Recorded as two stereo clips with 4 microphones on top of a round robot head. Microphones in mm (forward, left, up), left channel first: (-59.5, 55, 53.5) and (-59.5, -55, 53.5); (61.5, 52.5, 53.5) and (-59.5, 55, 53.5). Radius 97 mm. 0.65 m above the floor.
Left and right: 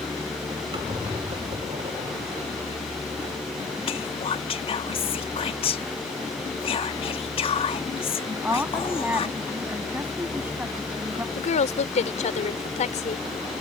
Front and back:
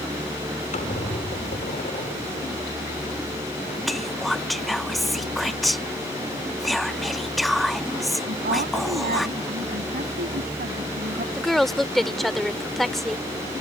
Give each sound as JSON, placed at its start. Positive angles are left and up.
{"t": 0.7, "sound": "a squeak", "azimuth_deg": -35}
{"t": 3.9, "sound": "whispering", "azimuth_deg": 90}
{"t": 8.3, "sound": "a woman speaking", "azimuth_deg": -165}
{"t": 11.3, "sound": "a woman speaking", "azimuth_deg": 85}